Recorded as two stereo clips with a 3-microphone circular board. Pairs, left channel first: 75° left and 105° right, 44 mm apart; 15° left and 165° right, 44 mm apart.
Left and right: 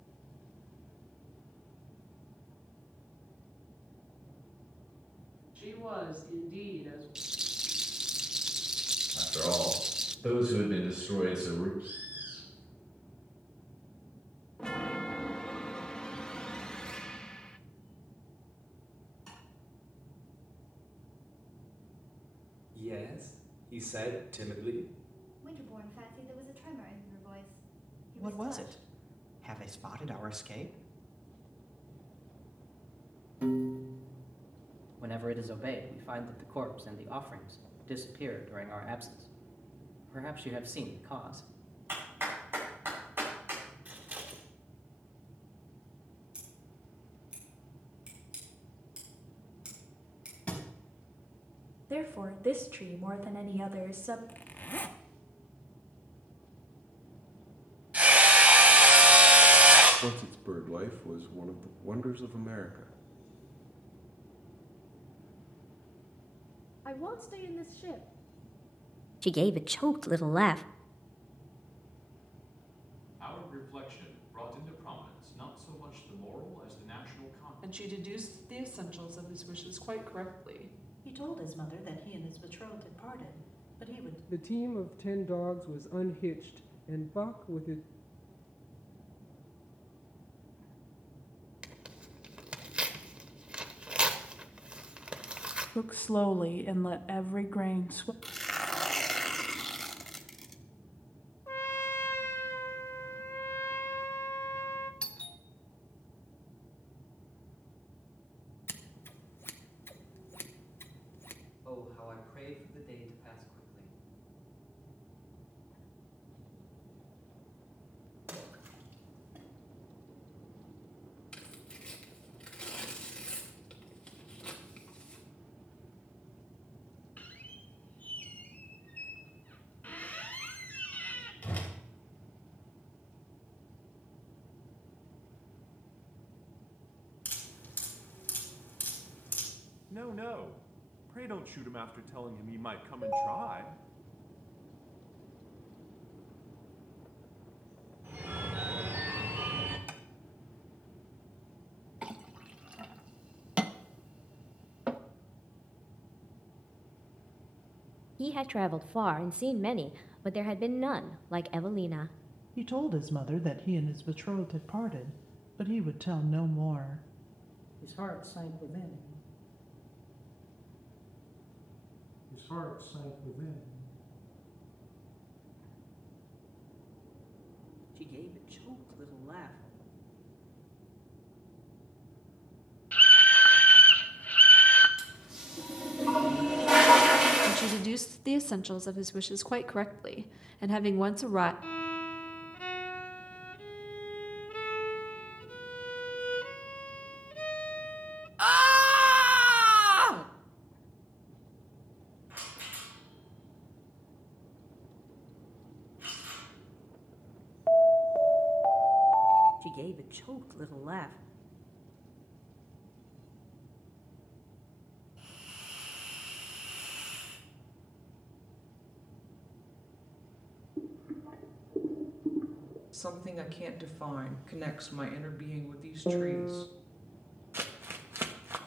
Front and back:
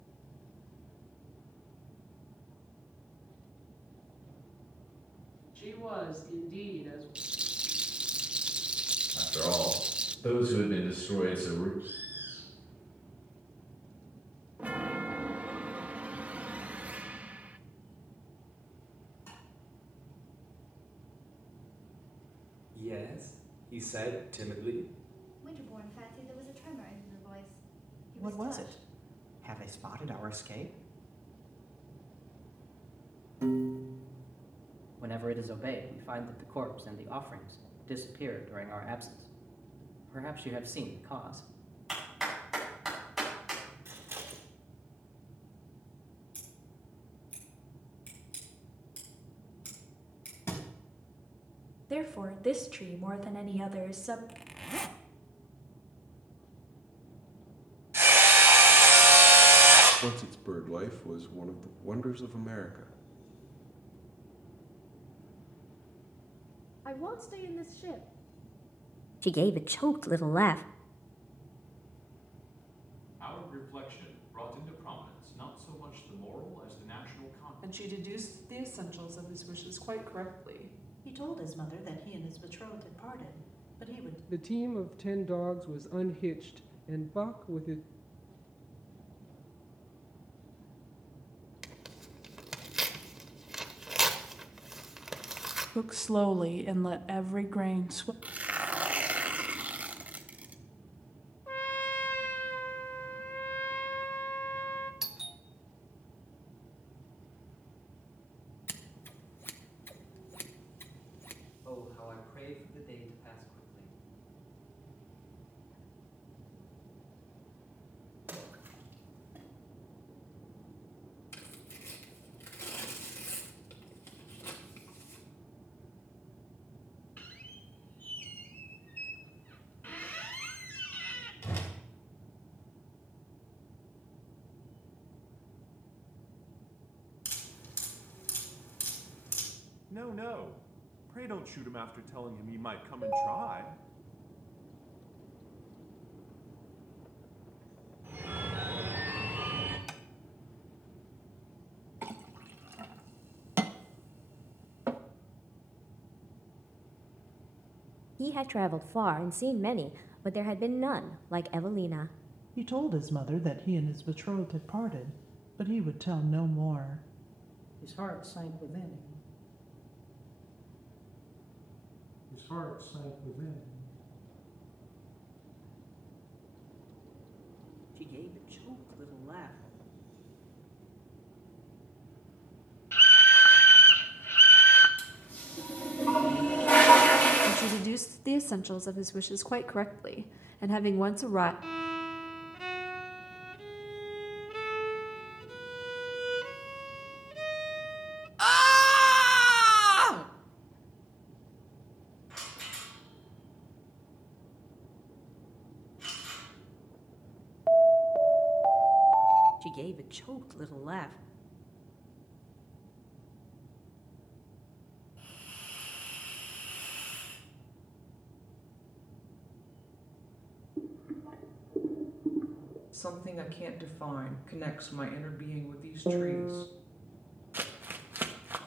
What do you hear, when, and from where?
5.5 s a woman speaking: 45° right, 8 m; by 7.0 s 50° right, 9 m
7.2 s a rattle: 160° right, 0.5 m
9.2 s a man speaking: 35° right, 5.5 m
11.8 s a bird: 135° right, 3 m
14.6 s a chime: 145° left, 0.8 m
19.3 s tapping: 10° right, 9.5 m
22.7 s a man speaking: 135° right, 3.5 m
25.4 s a woman speaking: 60° right, 5.5 m
28.2 s a man speaking: 175° left, 1.7 m
33.4 s a piano: 155° right, 1.0 m
35.0 s a man speaking: 140° right, 1.9 m
41.9 s a clap: 75° right, 9.5 m
43.9 s scissors: 150° right, 3 m
46.3 s scissors: 40° right, 7.5 m
50.5 s a thud: 15° left, 4 m
51.9 s a woman speaking: 85° right, 2.5 m
54.3 s a zipper: 90° left, 0.9 m
57.9 s hammering: 155° right, 4 m
60.0 s a man speaking: 65° right, 1.7 m
66.8 s a woman speaking: 40° left, 0.8 m
69.2 s a woman speaking: 10° right, 0.6 m
73.2 s a man speaking: 10° right, 9 m
77.6 s a woman speaking: 160° right, 2.5 m
81.0 s a woman speaking: 30° left, 3 m
84.3 s a woman speaking: 90° left, 0.6 m
91.6 s tearing paper: 90° right, 1.0 m
95.8 s a woman speaking: 115° left, 0.8 m
98.2 s tearing paper: 160° left, 1.3 m
101.5 s a trumpet: 55° left, 0.8 m
105.0 s a doorbell: 120° left, 0.9 m
108.7 s scissors: 45° left, 0.9 m
111.7 s a man speaking: 5° right, 9.5 m
118.3 s a splash: 125° right, 7.5 m
121.3 s tearing paper: 5° left, 3 m
127.2 s a squeak: 35° left, 1.8 m
131.4 s a whoosh: 20° left, 3.5 m
137.2 s dripping: 35° left, 4.5 m
139.9 s a man speaking: 145° right, 0.9 m
143.0 s a ringtone: 115° right, 2.5 m
148.0 s a phone ringing: 135° right, 1.8 m
149.9 s tapping: 75° right, 1.0 m
152.0 s a clink: 165° right, 0.8 m
158.2 s a woman speaking: 170° right, 0.6 m
162.6 s a woman speaking: 160° right, 0.6 m
167.8 s a man speaking: 45° left, 1.5 m
172.3 s a man speaking: 40° left, 8 m
177.9 s a woman speaking: 140° right, 2.5 m
182.9 s a scream: 25° left, 1.1 m
185.0 s a toilet flushing: 30° right, 2.5 m
187.5 s a woman speaking: 5° right, 0.6 m
191.6 s a violin: 120° left, 0.5 m
198.4 s a scream: 65° right, 0.7 m
202.3 s a rattle: 65° right, 7.5 m
207.7 s an alarm: 120° left, 0.9 m
209.6 s a woman speaking: 80° right, 0.9 m
215.2 s a hiss: 35° right, 2.5 m
220.8 s boiling: 105° right, 2 m
222.9 s a woman speaking: 20° right, 1.9 m
226.1 s a piano: 155° left, 0.6 m
227.5 s crumpling: 130° right, 1.2 m